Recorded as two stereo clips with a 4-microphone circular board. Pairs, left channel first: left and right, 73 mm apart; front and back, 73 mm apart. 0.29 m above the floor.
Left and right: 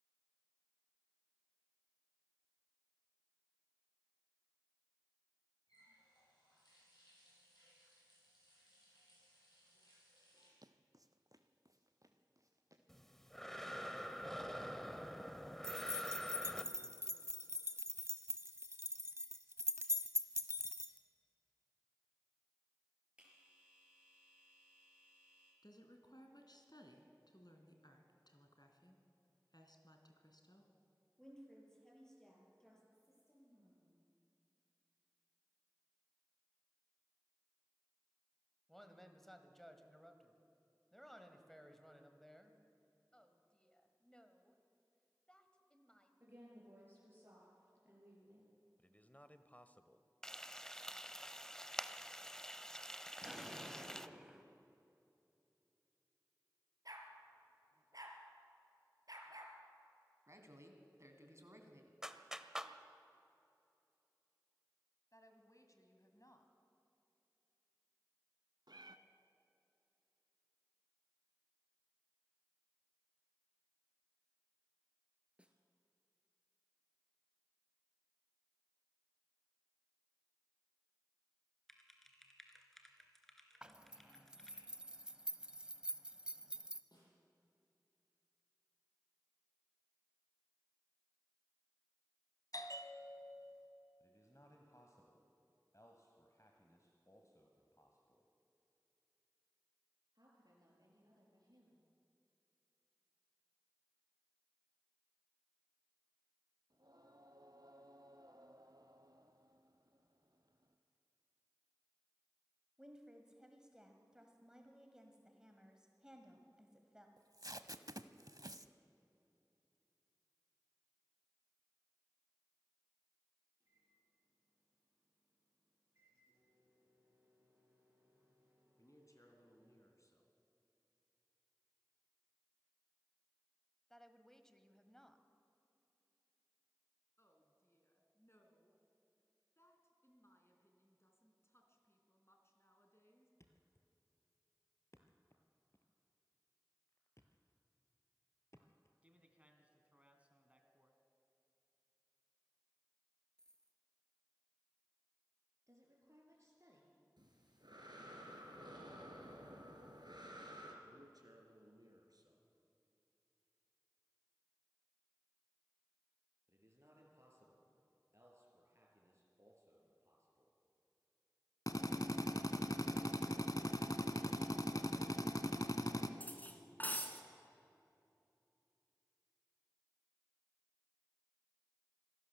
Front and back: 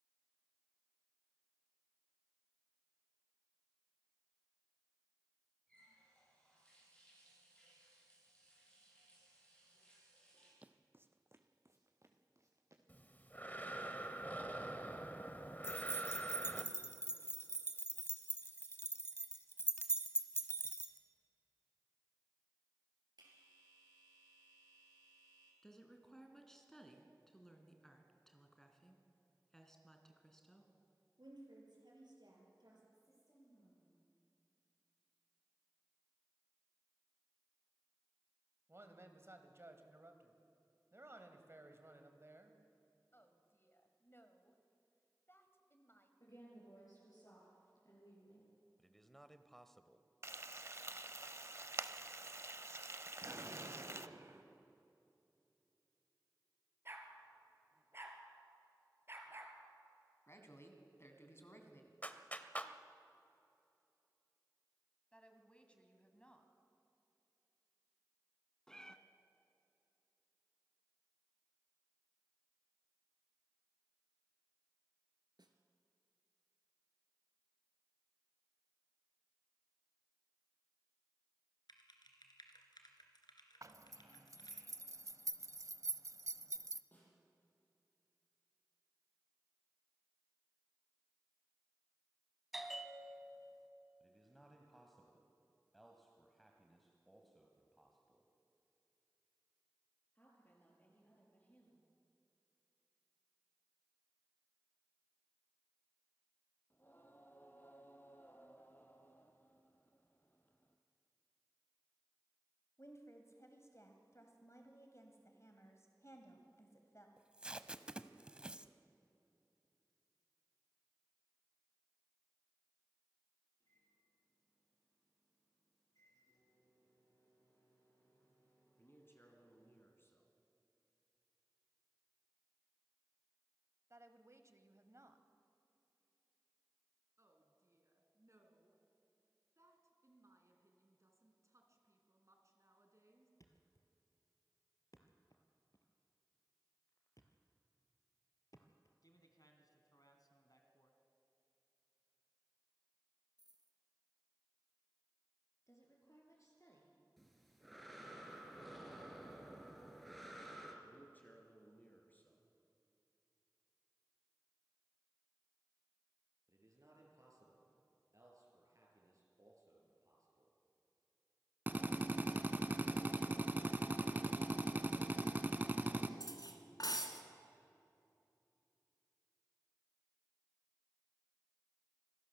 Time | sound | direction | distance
5.7 | a running tap | 75° left | 7.5 m
10.6 | footsteps | 110° right | 0.6 m
12.9 | breathing | 10° left | 1.2 m
15.6 | keys jangling | 50° right | 1.2 m
23.2 | a bell | 165° right | 5.5 m
25.6 | a woman speaking | 85° left | 2.5 m
31.2 | a woman speaking | 170° left | 6 m
32.9 | a woman speaking | 40° left | 9 m
38.7 | a man speaking | 175° left | 1.8 m
43.1 | a woman speaking | 25° left | 1.7 m
46.2 | a woman speaking | 30° right | 6.5 m
48.8 | a man speaking | 80° left | 0.9 m
50.2 | frying | 165° left | 0.6 m
53.1 | an explosion | 170° right | 1.5 m
56.9 | a dog barking | 125° right | 2.5 m
60.3 | a man speaking | 45° right | 2.5 m
62.0 | a clap | 20° right | 0.9 m
65.1 | a woman speaking | 70° left | 2 m
68.7 | a cat meowing | 80° right | 1.0 m
75.4 | a snare drum | 165° right | 1.7 m
81.7 | typing on a keyboard | 5° left | 2 m
83.6 | a zipper | 165° right | 0.6 m
86.9 | a snare drum | 65° left | 7.5 m
92.5 | a bell | 90° left | 1.3 m
94.0 | a man speaking | 90° left | 1.8 m
100.2 | a woman speaking | 60° right | 6 m
106.7 | singing | 60° right | 1.6 m
112.8 | a woman speaking | 15° right | 1.6 m
117.2 | tape being pulled | 105° right | 0.7 m
123.6 | a microwave | 35° right | 7.5 m
128.8 | a man speaking | 55° left | 3 m
133.9 | a woman speaking | 170° left | 1.4 m
137.2 | a woman speaking | 140° left | 3 m
143.4 | a thud | 40° left | 1.7 m
149.0 | a man speaking | 20° right | 2.5 m
153.4 | a dropped coin | 170° left | 1.9 m
155.7 | a woman speaking | 45° right | 5 m
157.2 | breathing | 85° right | 3 m
160.8 | a man speaking | 65° right | 3.5 m
166.5 | a man speaking | 140° right | 5 m
171.7 | a drill | 120° left | 1.1 m
176.2 | cutlery clinking | 25° left | 1.8 m